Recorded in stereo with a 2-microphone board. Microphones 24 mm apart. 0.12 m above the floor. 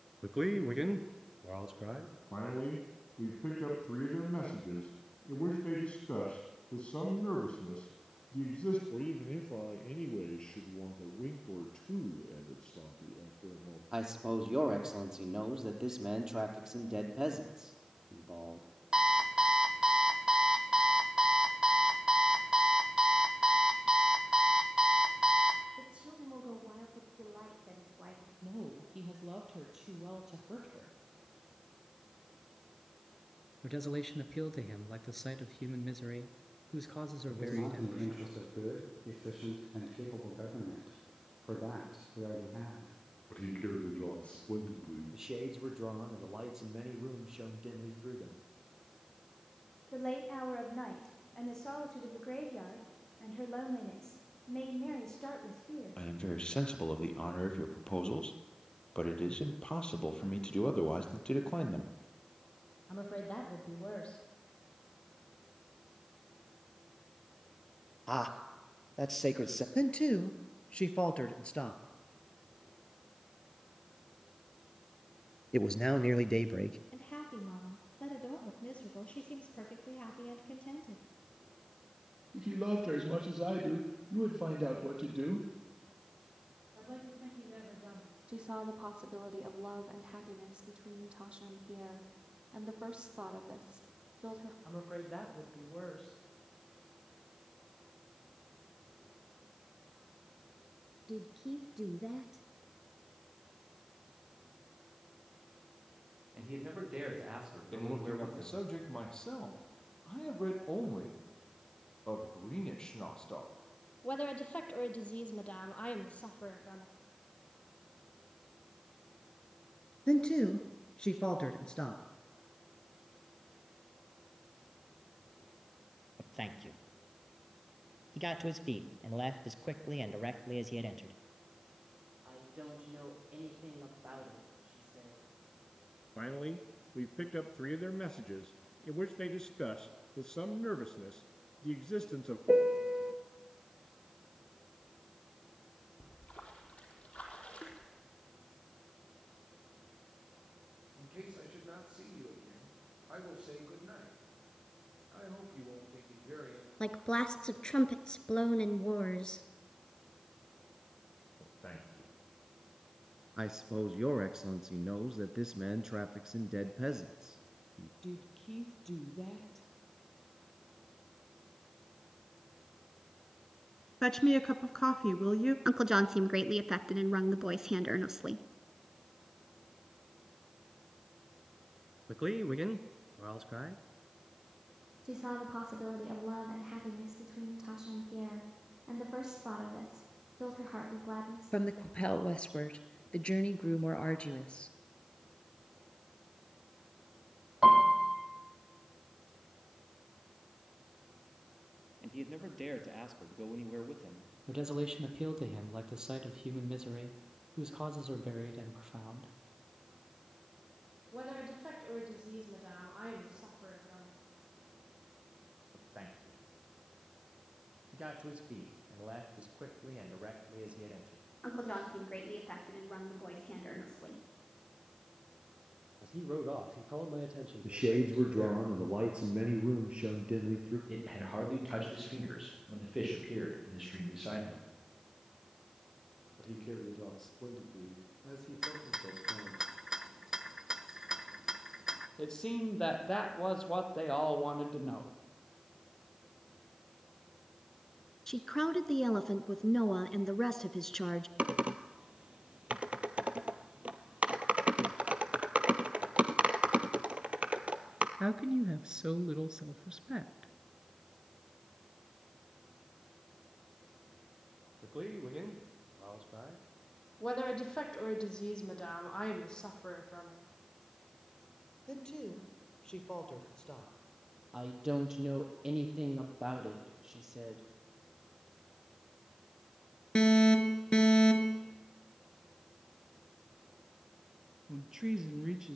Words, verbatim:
Quickly, Wigan, Quarles cried. Finally, we picked up three of their messages in which they discussed, with some nervousness, the existence... But even if I, anyway, should want a wink or two, added Stompy after a moment. I suppose your excellency knows that this man traffics in dead peasants, he bawled. The children will go wild with delight, said his wife. No, he has loved her too well to hurt her. Her desolation appealed to him like the sight of human misery, whose causes are varied and in the interest of good, efficient, and capable government. For that, we already have. But he carried it off splendidly. The shades were drawn, and the lights in many rooms shone dimly through them. The late hour of night, and the solitude of the graveyard, and her loneliness, made Mary start with fear. I am very sensible of the honor of your proposals, but it is impossible for me to do otherwise than to decline them. I'm afraid that would be worse. Ah, that's sacred se- Then, too, she faltered and stopped. It was now nearly daybreak. And happy, Mama. Fleda don't look miserable. She seems perfectly happy and contented. If you loved her as much as I do, you would find out what to do. I'd like to think you've ever done it. She saw the possibility of love and happiness between Natasha and Pierre, and the first thought of this filled her. I'm afraid that would be worse. Did Keith do that? And he had never dared to ask her. In looking up the subject myself, I have read only of greenish Nostoc. Whether a defect or a disease, madame, I am the sufferer from it. Then, too, she faltered and stopped. Thank you. He got to his feet and left as quickly and directly as he had entered. I don't know anything about it, she said. Finally, we picked up three of their messages in which they discussed, with some nervousness, the existence of... In case I should not see you again, I will say good night. I hope you won't think it very... Like blasts of trumpets blown in wars. Thank you. I suppose your excellency knows that this man traffics in dead peasants. Did Keith do that? Fetch me a cup of coffee, will you? Uncle John seemed greatly affected and wrung the boy's hand earnestly. Quickly, Wigan, Quarles cried. She saw the possibility of love and happiness between Natasha and Pierre, and the first thought of this filled her heart with gladness. From the Qu'Appelle westward, the journey grew more arduous. And he had never dared to ask her to go anywhere with him. Her desolation appealed to him like the sight of human misery, whose causes are varied and profound. Whether a defect or a disease, madame, I am the sufferer from it. Thank you. He got to his feet and left as quickly and directly as he had entered. Uncle John seemed greatly affected and wrung the boy's hand earnestly. As he rode off, he called my attention to... The shades were drawn and the lights in many rooms shone dimly through... It had hardly touched his fingers when the fish appeared in the stream beside him. But he carried it off splendidly, as he felt himself coming. It seemed that that was what they all wanted to know. She crowded the elephant with Noah and the rest of his charge. How can you have so little self-respect? Quickly, Wigan, Quarles cried. Whether a defect or a disease, madame, I am the sufferer from it. Then, too, she faltered and stopped. I don't know anything about it, she said. When treason reaches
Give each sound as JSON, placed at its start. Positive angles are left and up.
{"t": 0.2, "sound": "a man speaking", "side_deg": -5, "distance_m": 2.0}
{"t": 2.3, "sound": "a man speaking", "side_deg": 55, "distance_m": 4.0}
{"t": 8.9, "sound": "a man speaking", "side_deg": 35, "distance_m": 2.5}
{"t": 13.9, "sound": "a man speaking", "side_deg": -25, "distance_m": 4.0}
{"t": 18.9, "sound": "an alarm clock", "side_deg": -30, "distance_m": 1.8}
{"t": 25.8, "sound": "a woman speaking", "side_deg": -50, "distance_m": 5.0}
{"t": 28.4, "sound": "a woman speaking", "side_deg": -15, "distance_m": 3.0}
{"t": 33.6, "sound": "a man speaking", "side_deg": 5, "distance_m": 1.9}
{"t": 37.3, "sound": "a man speaking", "side_deg": -5, "distance_m": 5.0}
{"t": 43.3, "sound": "a man speaking", "side_deg": 60, "distance_m": 8.5}
{"t": 45.1, "sound": "a man speaking", "side_deg": -20, "distance_m": 4.5}
{"t": 49.9, "sound": "a woman speaking", "side_deg": 20, "distance_m": 7.5}
{"t": 56.0, "sound": "a man speaking", "side_deg": 40, "distance_m": 3.0}
{"t": 62.9, "sound": "a woman speaking", "side_deg": 50, "distance_m": 5.0}
{"t": 68.1, "sound": "a man speaking", "side_deg": 5, "distance_m": 2.0}
{"t": 69.8, "sound": "a man speaking", "side_deg": 55, "distance_m": 1.8}
{"t": 75.5, "sound": "a man speaking", "side_deg": 25, "distance_m": 1.7}
{"t": 76.9, "sound": "a woman speaking", "side_deg": 60, "distance_m": 3.5}
{"t": 82.3, "sound": "a man speaking", "side_deg": -35, "distance_m": 4.0}
{"t": 86.8, "sound": "a woman speaking", "side_deg": -80, "distance_m": 7.5}
{"t": 88.3, "sound": "a woman speaking", "side_deg": -55, "distance_m": 4.0}
{"t": 94.6, "sound": "a woman speaking", "side_deg": 5, "distance_m": 7.5}
{"t": 101.1, "sound": "a woman speaking", "side_deg": -15, "distance_m": 1.6}
{"t": 106.3, "sound": "a man speaking", "side_deg": -45, "distance_m": 9.0}
{"t": 107.7, "sound": "a man speaking", "side_deg": 30, "distance_m": 4.0}
{"t": 114.0, "sound": "a woman speaking", "side_deg": 70, "distance_m": 3.0}
{"t": 120.1, "sound": "a man speaking", "side_deg": 40, "distance_m": 1.8}
{"t": 126.2, "sound": "a man speaking", "side_deg": -5, "distance_m": 2.0}
{"t": 132.2, "sound": "a woman speaking", "side_deg": -80, "distance_m": 9.0}
{"t": 136.2, "sound": "a man speaking", "side_deg": 25, "distance_m": 1.5}
{"t": 142.5, "sound": "a piano", "side_deg": -40, "distance_m": 1.5}
{"t": 146.0, "sound": "a splash", "side_deg": 65, "distance_m": 4.5}
{"t": 151.0, "sound": "a man speaking", "side_deg": -60, "distance_m": 9.0}
{"t": 156.8, "sound": "a woman speaking", "side_deg": 35, "distance_m": 1.7}
{"t": 161.4, "sound": "a man speaking", "side_deg": 45, "distance_m": 5.0}
{"t": 163.4, "sound": "a man speaking", "side_deg": -25, "distance_m": 1.2}
{"t": 168.0, "sound": "a woman speaking", "side_deg": 15, "distance_m": 2.5}
{"t": 174.0, "sound": "a woman speaking", "side_deg": 20, "distance_m": 1.2}
{"t": 175.7, "sound": "a woman speaking", "side_deg": -20, "distance_m": 1.1}
{"t": 182.1, "sound": "a man speaking", "side_deg": -15, "distance_m": 1.4}
{"t": 185.1, "sound": "a woman speaking", "side_deg": -20, "distance_m": 5.0}
{"t": 191.5, "sound": "a woman speaking", "side_deg": 50, "distance_m": 1.8}
{"t": 197.6, "sound": "a piano", "side_deg": -25, "distance_m": 4.0}
{"t": 202.0, "sound": "a man speaking", "side_deg": 0, "distance_m": 3.0}
{"t": 204.5, "sound": "a man speaking", "side_deg": -25, "distance_m": 3.0}
{"t": 211.1, "sound": "a woman speaking", "side_deg": -40, "distance_m": 5.0}
{"t": 215.7, "sound": "a man speaking", "side_deg": -60, "distance_m": 4.5}
{"t": 221.4, "sound": "a woman speaking", "side_deg": 45, "distance_m": 8.5}
{"t": 226.0, "sound": "a man speaking", "side_deg": -40, "distance_m": 3.5}
{"t": 227.6, "sound": "a man speaking", "side_deg": -55, "distance_m": 3.0}
{"t": 230.9, "sound": "a man speaking", "side_deg": -15, "distance_m": 9.0}
{"t": 236.4, "sound": "a man speaking", "side_deg": 10, "distance_m": 5.0}
{"t": 238.6, "sound": "a rattle", "side_deg": -25, "distance_m": 1.1}
{"t": 242.2, "sound": "a man speaking", "side_deg": 25, "distance_m": 3.5}
{"t": 248.3, "sound": "a woman speaking", "side_deg": 15, "distance_m": 1.3}
{"t": 251.4, "sound": "typing on a keyboard", "side_deg": -70, "distance_m": 1.1}
{"t": 258.2, "sound": "a woman speaking", "side_deg": -35, "distance_m": 1.3}
{"t": 264.8, "sound": "a man speaking", "side_deg": -35, "distance_m": 4.0}
{"t": 267.2, "sound": "a woman speaking", "side_deg": 35, "distance_m": 5.0}
{"t": 271.9, "sound": "a man speaking", "side_deg": 30, "distance_m": 3.0}
{"t": 274.5, "sound": "a woman speaking", "side_deg": -35, "distance_m": 3.0}
{"t": 280.1, "sound": "an alarm", "side_deg": 40, "distance_m": 2.0}
{"t": 284.7, "sound": "a woman speaking", "side_deg": -20, "distance_m": 2.0}